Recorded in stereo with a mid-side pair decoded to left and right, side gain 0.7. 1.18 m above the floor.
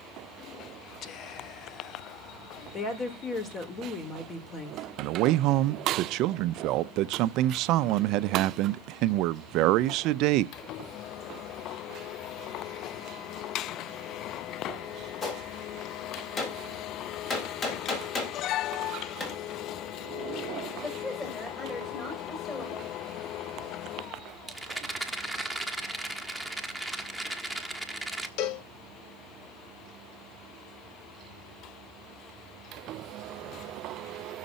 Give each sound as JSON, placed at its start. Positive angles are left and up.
{"t": 1.0, "sound": "whispering", "azimuth_deg": 50, "distance_m": 1.2}
{"t": 2.7, "sound": "a woman speaking", "azimuth_deg": 35, "distance_m": 3.5}
{"t": 5.0, "sound": "a man speaking", "azimuth_deg": -60, "distance_m": 0.7}
{"t": 15.2, "sound": "a gunshot", "azimuth_deg": 35, "distance_m": 4.0}
{"t": 20.7, "sound": "a woman speaking", "azimuth_deg": 20, "distance_m": 5.5}
{"t": 24.5, "sound": "a rattle", "azimuth_deg": 5, "distance_m": 1.8}
{"t": 28.4, "sound": "a cowbell", "azimuth_deg": 70, "distance_m": 0.8}